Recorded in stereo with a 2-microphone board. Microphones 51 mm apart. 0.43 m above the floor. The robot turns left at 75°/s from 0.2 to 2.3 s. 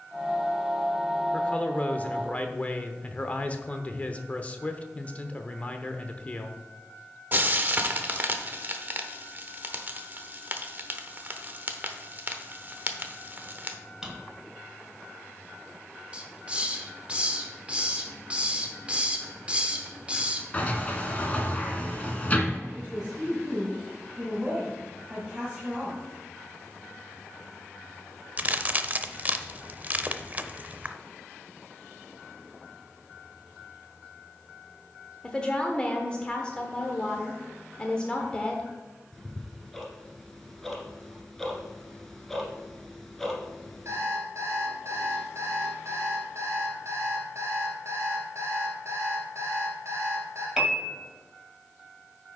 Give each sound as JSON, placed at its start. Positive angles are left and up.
{"t": 1.3, "sound": "a man speaking", "side_deg": 20, "distance_m": 0.8}
{"t": 7.3, "sound": "frying", "side_deg": -40, "distance_m": 0.8}
{"t": 14.0, "sound": "a drawer", "side_deg": -10, "distance_m": 1.5}
{"t": 16.1, "sound": "a hiss", "side_deg": -25, "distance_m": 1.0}
{"t": 20.5, "sound": "a sliding door", "side_deg": 30, "distance_m": 1.5}
{"t": 22.7, "sound": "a woman speaking", "side_deg": -20, "distance_m": 2.5}
{"t": 28.4, "sound": "a crack", "side_deg": -35, "distance_m": 0.5}
{"t": 35.2, "sound": "a woman speaking", "side_deg": 20, "distance_m": 0.9}
{"t": 39.1, "sound": "ticking", "side_deg": 5, "distance_m": 1.6}
{"t": 43.9, "sound": "an alarm clock", "side_deg": -60, "distance_m": 3.0}
{"t": 50.6, "sound": "a piano", "side_deg": -10, "distance_m": 2.0}